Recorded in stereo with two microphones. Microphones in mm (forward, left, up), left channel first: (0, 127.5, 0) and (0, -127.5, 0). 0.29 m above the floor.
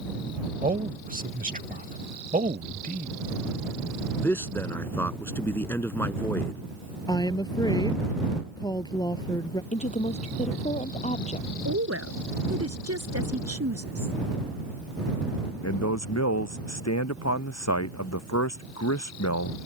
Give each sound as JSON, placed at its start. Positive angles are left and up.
{"t": 0.6, "sound": "a man speaking", "side_deg": -30}
{"t": 4.2, "sound": "a man speaking", "side_deg": 10}
{"t": 7.1, "sound": "a woman speaking", "side_deg": 15}
{"t": 9.7, "sound": "a woman speaking", "side_deg": 25}
{"t": 11.7, "sound": "a woman speaking", "side_deg": -60}
{"t": 15.6, "sound": "a man speaking", "side_deg": 70}